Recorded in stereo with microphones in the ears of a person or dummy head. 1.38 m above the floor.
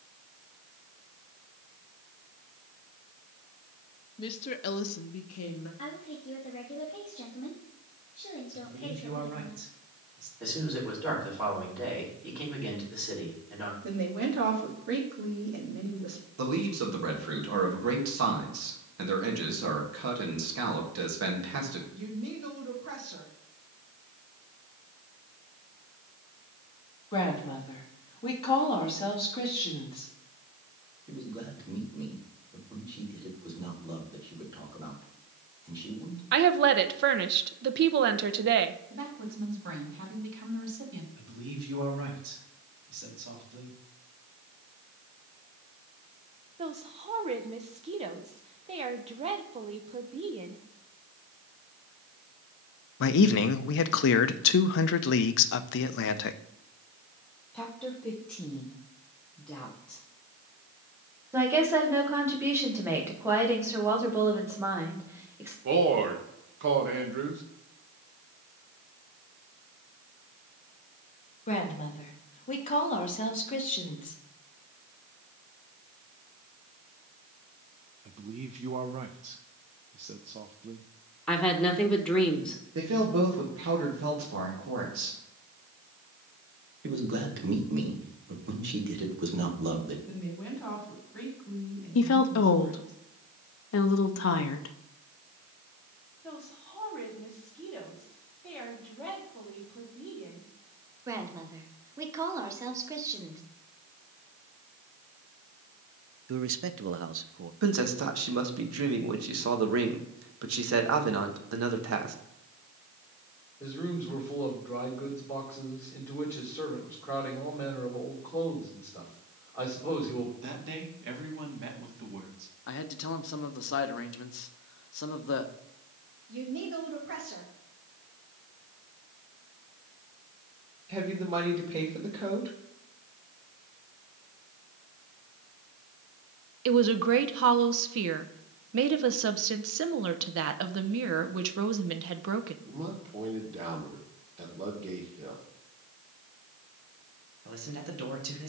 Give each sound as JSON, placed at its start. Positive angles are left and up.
{"t": 4.2, "sound": "a woman speaking", "side_deg": 25, "distance_m": 0.6}
{"t": 5.8, "sound": "a woman speaking", "side_deg": 40, "distance_m": 1.5}
{"t": 8.5, "sound": "a man speaking", "side_deg": -55, "distance_m": 1.7}
{"t": 10.4, "sound": "a man speaking", "side_deg": -10, "distance_m": 3.5}
{"t": 13.8, "sound": "a woman speaking", "side_deg": -65, "distance_m": 2.0}
{"t": 16.4, "sound": "a man speaking", "side_deg": -85, "distance_m": 1.6}
{"t": 21.9, "sound": "a woman speaking", "side_deg": -80, "distance_m": 2.0}
{"t": 27.1, "sound": "a woman speaking", "side_deg": 30, "distance_m": 2.0}
{"t": 31.1, "sound": "a man speaking", "side_deg": -20, "distance_m": 3.0}
{"t": 36.3, "sound": "a woman speaking", "side_deg": -60, "distance_m": 0.7}
{"t": 38.9, "sound": "a woman speaking", "side_deg": -75, "distance_m": 2.5}
{"t": 41.2, "sound": "a man speaking", "side_deg": -80, "distance_m": 2.5}
{"t": 46.6, "sound": "a woman speaking", "side_deg": -30, "distance_m": 0.9}
{"t": 53.0, "sound": "a man speaking", "side_deg": 65, "distance_m": 0.5}
{"t": 57.5, "sound": "a woman speaking", "side_deg": 5, "distance_m": 1.0}
{"t": 61.3, "sound": "a woman speaking", "side_deg": -10, "distance_m": 1.5}
{"t": 65.7, "sound": "a man speaking", "side_deg": -60, "distance_m": 1.4}
{"t": 71.5, "sound": "a woman speaking", "side_deg": 40, "distance_m": 1.2}
{"t": 78.0, "sound": "a man speaking", "side_deg": -35, "distance_m": 0.5}
{"t": 81.3, "sound": "a woman speaking", "side_deg": 5, "distance_m": 0.9}
{"t": 82.8, "sound": "a man speaking", "side_deg": -65, "distance_m": 1.5}
{"t": 86.8, "sound": "a man speaking", "side_deg": -60, "distance_m": 1.5}
{"t": 90.1, "sound": "a woman speaking", "side_deg": 10, "distance_m": 3.5}
{"t": 92.0, "sound": "a woman speaking", "side_deg": 70, "distance_m": 0.6}
{"t": 96.2, "sound": "a woman speaking", "side_deg": 5, "distance_m": 3.5}
{"t": 101.1, "sound": "a woman speaking", "side_deg": -15, "distance_m": 1.1}
{"t": 106.3, "sound": "a man speaking", "side_deg": -60, "distance_m": 0.5}
{"t": 107.6, "sound": "a man speaking", "side_deg": -80, "distance_m": 1.2}
{"t": 113.6, "sound": "a man speaking", "side_deg": 10, "distance_m": 3.5}
{"t": 120.4, "sound": "a man speaking", "side_deg": -65, "distance_m": 1.9}
{"t": 122.7, "sound": "a man speaking", "side_deg": 65, "distance_m": 0.7}
{"t": 126.3, "sound": "a woman speaking", "side_deg": -60, "distance_m": 2.0}
{"t": 130.9, "sound": "a woman speaking", "side_deg": -25, "distance_m": 1.7}
{"t": 136.7, "sound": "a woman speaking", "side_deg": -70, "distance_m": 0.8}
{"t": 142.7, "sound": "a man speaking", "side_deg": -25, "distance_m": 1.6}
{"t": 147.4, "sound": "a man speaking", "side_deg": -70, "distance_m": 1.4}